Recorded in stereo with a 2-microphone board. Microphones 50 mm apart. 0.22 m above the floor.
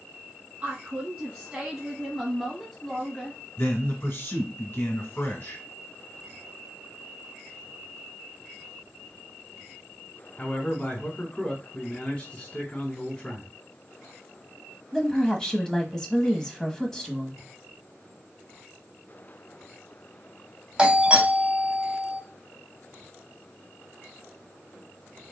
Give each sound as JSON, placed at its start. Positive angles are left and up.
{"t": 0.6, "sound": "a woman speaking", "side_deg": -30, "distance_m": 2.5}
{"t": 3.6, "sound": "a man speaking", "side_deg": 50, "distance_m": 2.0}
{"t": 10.4, "sound": "a man speaking", "side_deg": 20, "distance_m": 1.4}
{"t": 14.9, "sound": "a woman speaking", "side_deg": 15, "distance_m": 1.3}
{"t": 20.8, "sound": "a doorbell", "side_deg": -20, "distance_m": 1.4}